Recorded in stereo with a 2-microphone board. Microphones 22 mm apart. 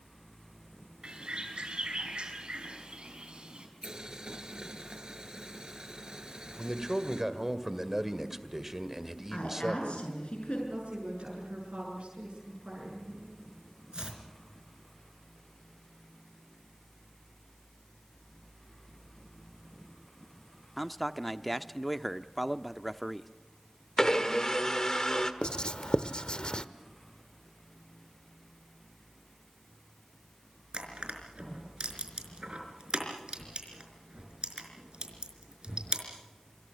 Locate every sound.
1.0 s a bird: 60° right (ahead or behind), 5.5 m
3.8 s boiling: 45° right (ahead or behind), 2.5 m
6.6 s a man speaking: 20° right (ahead or behind), 1.8 m
9.3 s a woman speaking: 80° left, 7 m
10.7 s a woman speaking: 80° right, 7 m
13.9 s chopping: 50° right (ahead or behind), 3.5 m
20.8 s a man speaking: 10° left (ahead or behind), 0.7 m
24.0 s a blender: 30° left (ahead or behind), 1.4 m
25.4 s writing: 55° left (ahead or behind), 0.8 m
30.7 s crushing: 55° right (ahead or behind), 4 m